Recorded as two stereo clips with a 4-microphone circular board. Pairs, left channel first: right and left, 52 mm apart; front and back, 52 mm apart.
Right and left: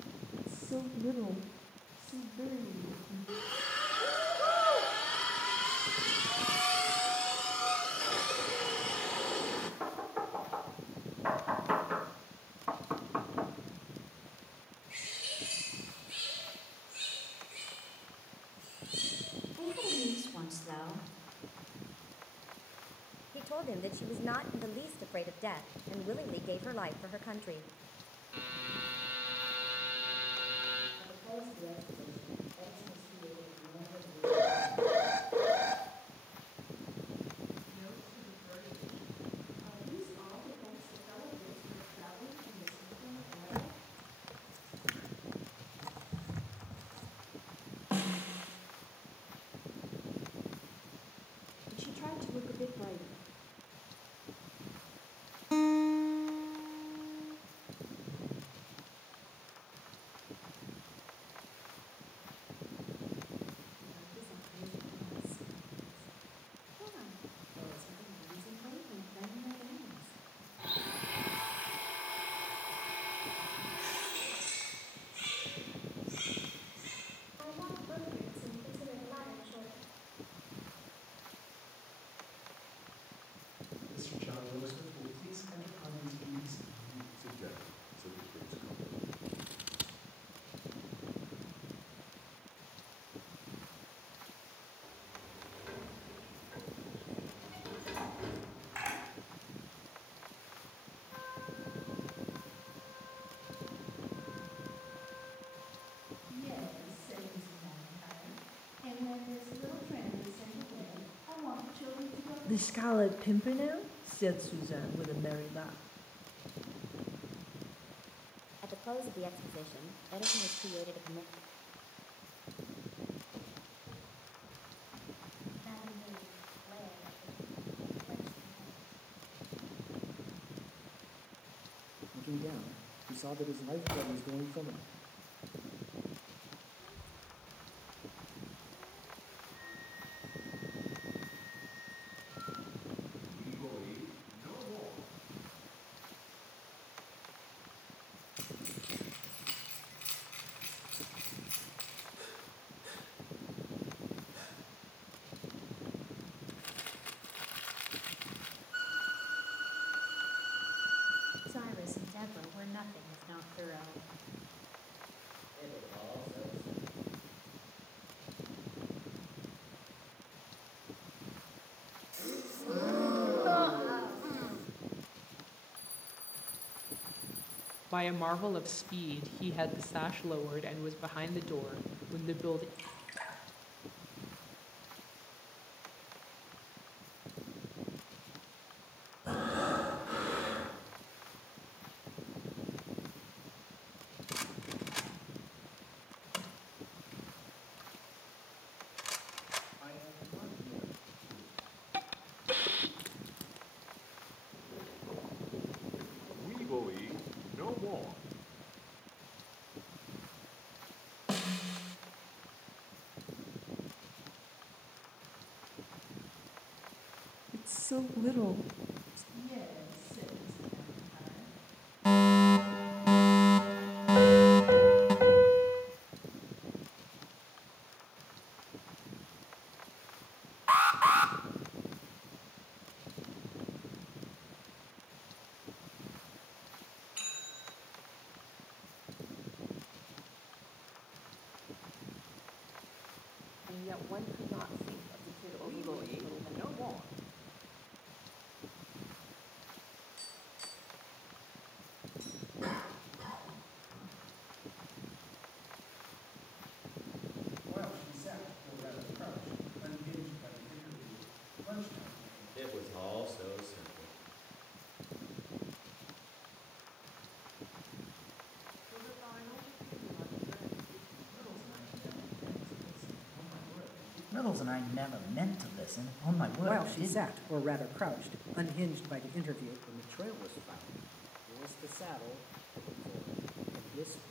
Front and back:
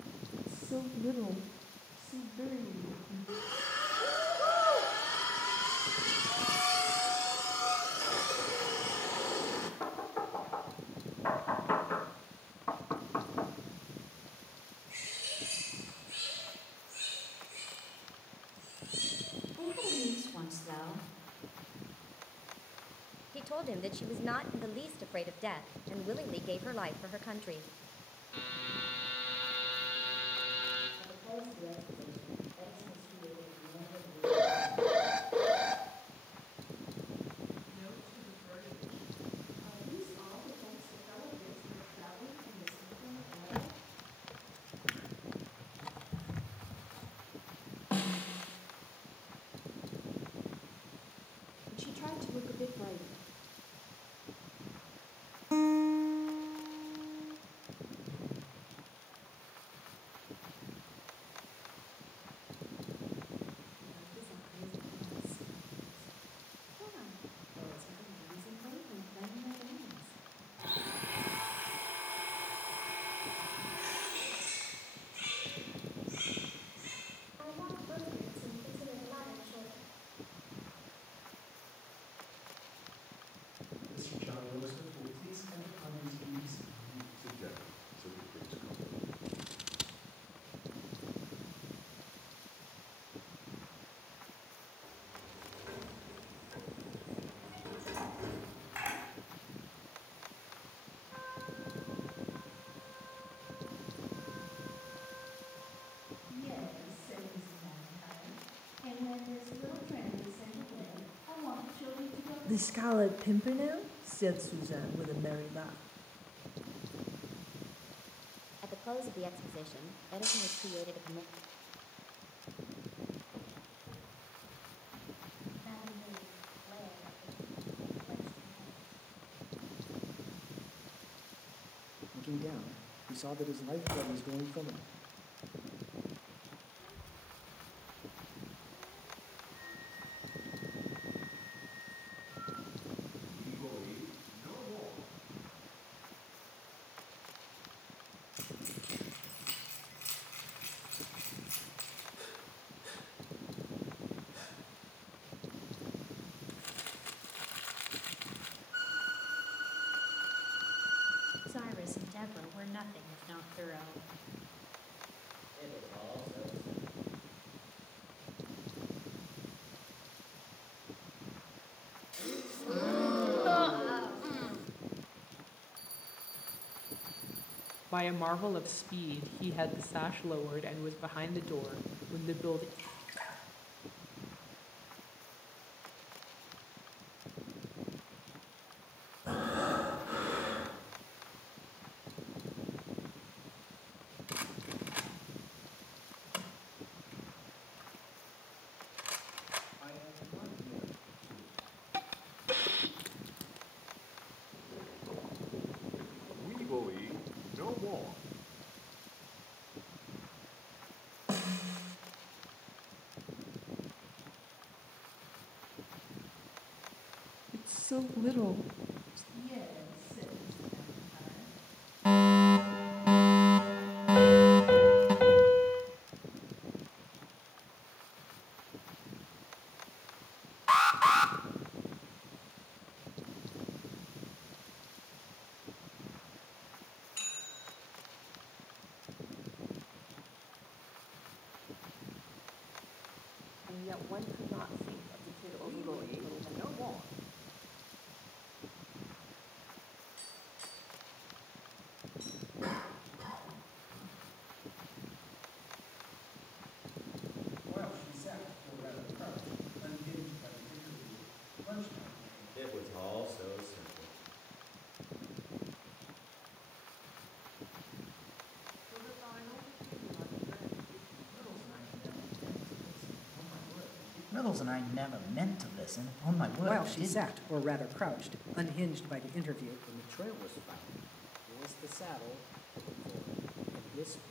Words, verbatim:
It's so little, so very little. He told him that she was not in the least afraid of death and willingly gave her life for her country. She tried to look a bit brighter. Please enter on these keys together so that it brings comfort. Yes, said Missus McIntyre, and when this little friend is sent away, I want the children to go. The Scarlet Pimpernel? Said Suzanne with a merry laugh. At the close of the exposition, Edison has created a commitment. Looking down, he saw that his lifeblood was going from him. Cyrus and Deborah were nothing if not thorough. It was all so simple. By a marvel of speed, he had the sash lowered and was behind the door when the building... No more. It's so little. Yes, said Mister And yet one could not think of the kid overlooking no more. Well, she sat for rather crouched, unhinged by the interview. Lunchtime. It was all so simple. So the final Riddles and I never meant to listen. On my word. While she sat, or rather crouched, unhinged by the interview, when the trail was found, was the saddle, and this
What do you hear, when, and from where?
0.3 s a woman speaking: 125° left, 0.7 m; by 3.2 s 85° left, 1.9 m
3.3 s a splash: 15° right, 1.4 m
9.8 s knocking: 25° left, 0.5 m
14.9 s a bird: 155° left, 9 m
19.6 s a woman speaking: straight ahead, 3 m
23.3 s a woman speaking: 75° right, 0.6 m
28.3 s a buzzer: 35° left, 3.5 m
31.0 s a woman speaking: 45° left, 4 m
34.2 s an alarm: 115° left, 1.1 m
37.6 s a woman speaking: 90° left, 7.5 m
39.6 s a woman speaking: 135° left, 9.5 m
42.7 s a drawer: 65° left, 0.5 m
47.9 s a snare drum: 45° left, 1.3 m
51.7 s a woman speaking: 25° right, 0.9 m
55.5 s a guitar: straight behind, 1.1 m
58.1 s a whoosh: 75° left, 5 m
63.8 s a woman speaking: 130° left, 2.5 m
70.6 s a blender: 145° left, 1.1 m
73.8 s a bird: 125° left, 5.5 m
77.4 s a woman speaking: 135° left, 4 m
83.9 s a man speaking: 125° left, 5 m
87.2 s a man speaking: 60° left, 2.5 m
89.2 s scissors: 120° left, 0.6 m
94.8 s a sliding door: 150° left, 1.3 m
98.8 s a camera shutter: 125° left, 5 m
101.1 s a trumpet: 80° left, 2.5 m
106.3 s a woman speaking: 15° left, 5 m
112.5 s a woman speaking: 150° right, 0.5 m
118.6 s a woman speaking: 60° right, 0.7 m
120.2 s breaking glass: 20° left, 1.6 m
123.3 s footsteps: 50° left, 2 m; by 125.5 s 60° left, 5 m
125.6 s a woman speaking: 20° right, 2.5 m
132.1 s a man speaking: 90° left, 1.0 m
133.9 s an explosion: 150° left, 1.1 m
136.8 s a child speaking: 55° right, 0.5 m
139.5 s a flute: 155° left, 8 m
143.2 s a man speaking: 140° left, 8.5 m
148.4 s keys jangling: 25° right, 3.5 m
152.2 s breathing: 40° left, 3 m
156.5 s crumpling: 35° right, 0.6 m
158.7 s a violin: 150° left, 10 m
161.5 s a woman speaking: 95° left, 1.5 m
165.6 s a man speaking: 90° left, 4 m
172.1 s a gasp: 75° left, 0.7 m
175.8 s a bell: 105° right, 0.7 m
177.9 s a woman speaking: 25° right, 0.6 m
182.8 s dripping: 10° right, 2.5 m
189.2 s breathing: 130° left, 9 m
194.3 s a rattle: straight behind, 0.9 m
199.8 s a man speaking: 30° right, 1.9 m
201.6 s a hiss: 140° left, 0.5 m
203.0 s a crack: 45° right, 0.5 m
204.5 s boiling: 30° right, 1.1 m
206.3 s a man speaking: 150° left, 0.8 m
211.3 s a snare drum: straight behind, 0.8 m
217.5 s a woman speaking: 120° left, 0.6 m
219.3 s a woman speaking: 60° left, 6 m
222.1 s a fire alarm: 165° right, 1.4 m
224.2 s a piano: 65° left, 2.5 m
230.7 s an alarm: 70° left, 1.0 m
237.2 s a bell: 25° left, 3 m
243.7 s a woman speaking: 135° left, 1.4 m
245.5 s a man speaking: 150° left, 0.8 m
250.2 s tapping: 115° left, 6.5 m
252.6 s a cough: 125° left, 8.5 m
257.7 s a man speaking: 20° left, 6.5 m
262.6 s a man speaking: 10° right, 3 m
268.9 s a woman speaking: 115° left, 2 m
271.3 s a man speaking: 70° left, 4 m
274.3 s a man speaking: 55° right, 1.1 m
276.6 s a man speaking: 95° left, 0.8 m
279.9 s a man speaking: 40° left, 1.1 m